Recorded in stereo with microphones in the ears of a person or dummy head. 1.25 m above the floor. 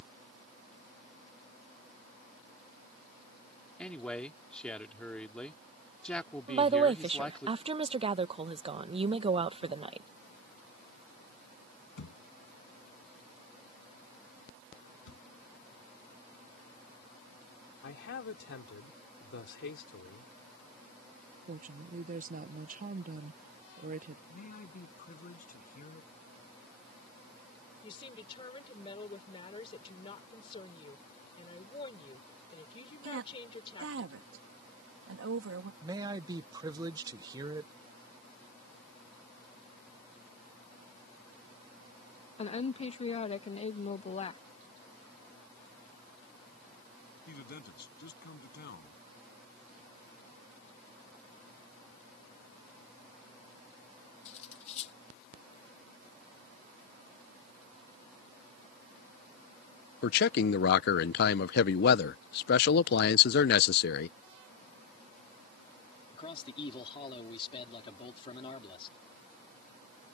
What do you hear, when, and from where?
3.8 s a man speaking: 5° left (ahead or behind)
6.5 s a woman speaking: 35° right (ahead or behind)
12.0 s a thud: 65° left (ahead or behind)
17.8 s a man speaking: 60° left (ahead or behind)
21.5 s a woman speaking: 45° right (ahead or behind)
24.3 s a man speaking: 45° left (ahead or behind)
27.8 s a woman speaking: 30° left (ahead or behind)
33.0 s a woman speaking: 75° right (ahead or behind)
35.8 s a man speaking: 20° right (ahead or behind)
42.4 s a woman speaking: 30° left (ahead or behind)
47.3 s a man speaking: 55° left (ahead or behind)
54.2 s cutlery clinking: 40° left (ahead or behind)
60.0 s a man speaking: 50° left (ahead or behind)
66.1 s a man speaking: 30° left (ahead or behind)